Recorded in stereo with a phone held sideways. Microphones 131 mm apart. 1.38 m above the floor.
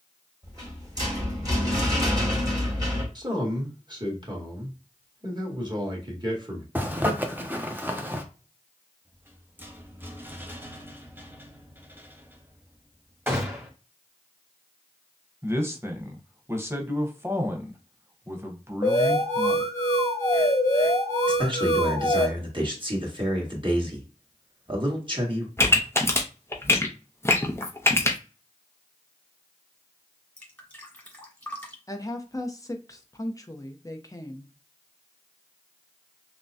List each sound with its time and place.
0.4 s a rattle: 30° right (ahead or behind), 1.7 m
3.1 s a man speaking: 35° right (ahead or behind), 1.6 m
6.8 s a zipper: 15° right (ahead or behind), 0.6 m
9.1 s a rattle: 15° right (ahead or behind), 0.7 m
13.3 s a gunshot: 20° right (ahead or behind), 1.9 m
15.4 s a man speaking: 20° right (ahead or behind), 1.0 m
18.8 s an alarm: 35° left (ahead or behind), 3 m
21.3 s a man speaking: 40° right (ahead or behind), 1.6 m
25.6 s a pop: 20° left (ahead or behind), 0.7 m
30.4 s dripping: 10° left (ahead or behind), 1.3 m
31.9 s a woman speaking: 25° left (ahead or behind), 0.8 m